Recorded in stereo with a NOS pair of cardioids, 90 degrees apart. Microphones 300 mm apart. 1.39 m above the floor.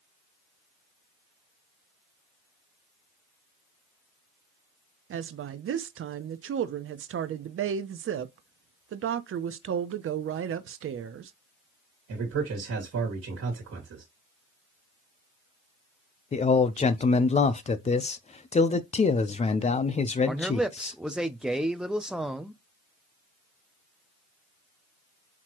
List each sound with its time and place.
5.1 s a woman speaking: 45° right, 0.7 m
12.1 s a man speaking: 60° right, 1.8 m
16.3 s a man speaking: 20° left, 0.6 m
20.3 s a man speaking: 5° right, 0.6 m